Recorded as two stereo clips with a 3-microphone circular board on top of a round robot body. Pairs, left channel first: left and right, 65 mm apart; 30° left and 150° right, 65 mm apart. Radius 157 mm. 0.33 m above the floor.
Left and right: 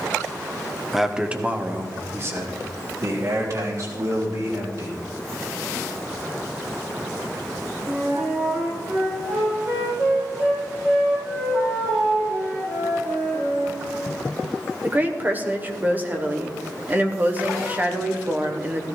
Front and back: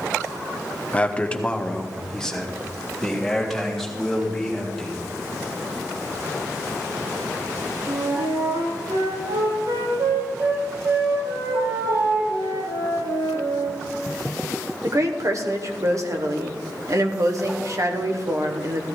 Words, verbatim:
After tomorrow, he said, the air tanks will be empty. The great personage rose heavily, an imposing, shadowy form in the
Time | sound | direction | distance
0.9 | a man speaking | straight ahead | 1.4 m
7.9 | a flute | 150° right | 6 m
14.8 | a woman speaking | 145° right | 2 m